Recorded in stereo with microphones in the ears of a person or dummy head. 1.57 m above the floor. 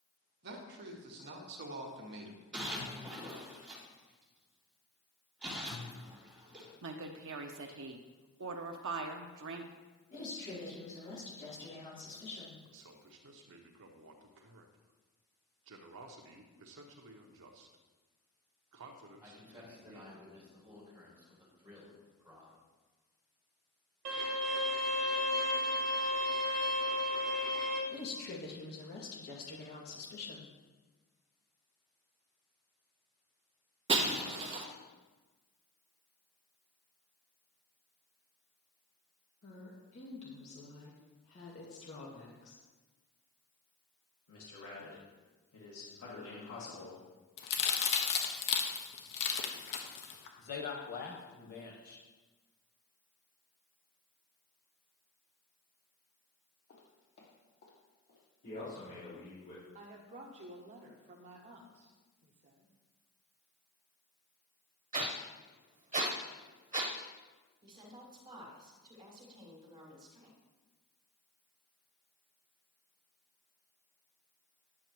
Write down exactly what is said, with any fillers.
That truth is not so often made. My good Perry, said he, order a fire, drink. It is true that he was arrested yesterday on suspicion. Selfishness may become a want of character. Generosity, essentially unjust. Confidence... I confess that I witnessed the whole occurrence with a thrill of pride. It is true that he was arrested yesterday on suspicion. Her indoor had its drawbacks. Mister Radley, it is utterly impossible. Zadok laughed and vanished. He also made a lead with... I have brought you a letter from my aunt, he said. You sent out spies to ascertain Norman's strength.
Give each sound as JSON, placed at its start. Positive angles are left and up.
{"t": 0.4, "sound": "a man speaking", "side_deg": -55, "distance_m": 1.4}
{"t": 2.5, "sound": "a splash", "side_deg": -5, "distance_m": 3.0}
{"t": 6.8, "sound": "a woman speaking", "side_deg": -70, "distance_m": 0.7}
{"t": 10.1, "sound": "a woman speaking", "side_deg": 45, "distance_m": 3.0}
{"t": 12.6, "sound": "a man speaking", "side_deg": -70, "distance_m": 0.9}
{"t": 19.2, "sound": "a man speaking", "side_deg": -10, "distance_m": 3.5}
{"t": 24.1, "sound": "a violin", "side_deg": -50, "distance_m": 1.2}
{"t": 27.9, "sound": "a woman speaking", "side_deg": 55, "distance_m": 2.0}
{"t": 33.9, "sound": "breaking glass", "side_deg": -30, "distance_m": 1.1}
{"t": 39.4, "sound": "a woman speaking", "side_deg": 40, "distance_m": 1.5}
{"t": 44.3, "sound": "a man speaking", "side_deg": 75, "distance_m": 1.7}
{"t": 47.4, "sound": "a crack", "side_deg": 60, "distance_m": 1.1}
{"t": 50.4, "sound": "a man speaking", "side_deg": 50, "distance_m": 1.4}
{"t": 56.7, "sound": "footsteps", "side_deg": 55, "distance_m": 2.5}
{"t": 58.4, "sound": "a man speaking", "side_deg": 45, "distance_m": 4.0}
{"t": 59.8, "sound": "a woman speaking", "side_deg": -35, "distance_m": 0.7}
{"t": 64.9, "sound": "a whoosh", "side_deg": -40, "distance_m": 0.8}
{"t": 67.6, "sound": "a woman speaking", "side_deg": -20, "distance_m": 2.5}